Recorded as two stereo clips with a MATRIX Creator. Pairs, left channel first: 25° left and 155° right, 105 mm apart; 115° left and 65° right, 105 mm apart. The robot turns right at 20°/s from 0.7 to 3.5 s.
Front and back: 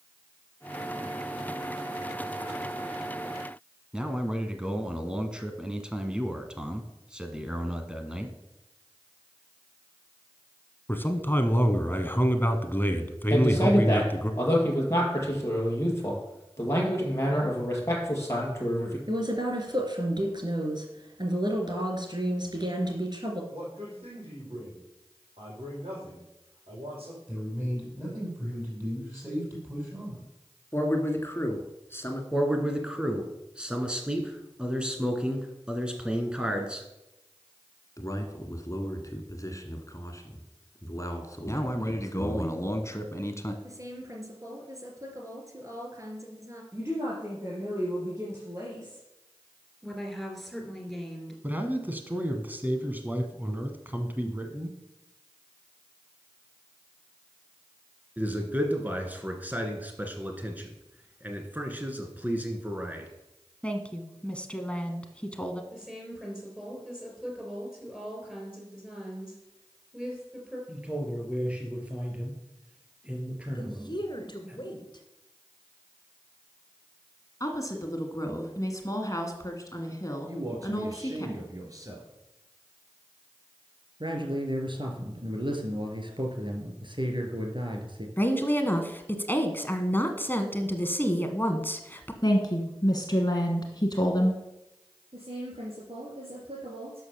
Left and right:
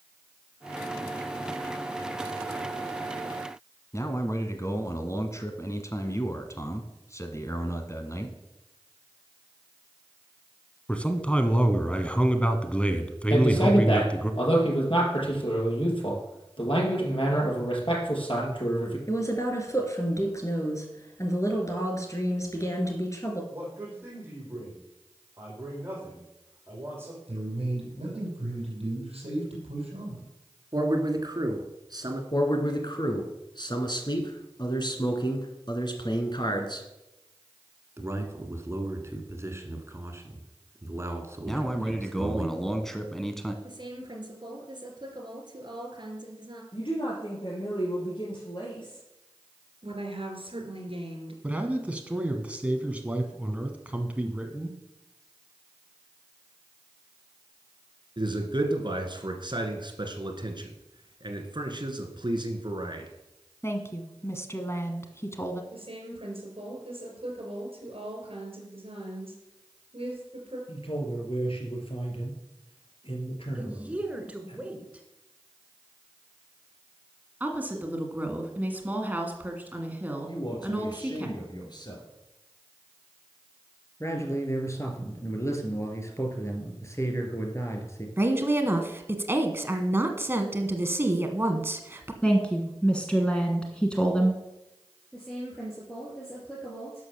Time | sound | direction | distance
3.9 | a man speaking | 130° left | 1.2 m
10.9 | a man speaking | 55° left | 1.1 m
13.3 | a man speaking | 85° left | 3.5 m
19.1 | a woman speaking | 165° left | 3 m
23.5 | a man speaking | 135° right | 7 m
27.3 | a man speaking | 90° right | 6 m
30.7 | a man speaking | 35° right | 1.8 m
32.3 | a man speaking | 125° left | 1.8 m
38.0 | a man speaking | 15° right | 1.8 m
41.5 | a man speaking | 30° left | 1.2 m
43.6 | a woman speaking | 105° right | 3 m
46.7 | a woman speaking | 140° left | 3.5 m
49.8 | a woman speaking | 65° right | 2.5 m
51.4 | a man speaking | 120° right | 1.2 m
58.2 | a man speaking | 85° right | 2 m
63.6 | a woman speaking | 90° left | 1.2 m
65.7 | a woman speaking | 75° right | 3.5 m
70.7 | a man speaking | 125° left | 3.5 m
73.5 | a woman speaking | 5° left | 1.9 m
77.4 | a woman speaking | 5° right | 1.7 m
80.3 | a man speaking | 150° left | 3.5 m
84.0 | a man speaking | 170° left | 2.5 m
88.2 | a woman speaking | 25° right | 1.2 m
92.2 | a woman speaking | 40° left | 1.3 m
95.1 | a woman speaking | 165° right | 3 m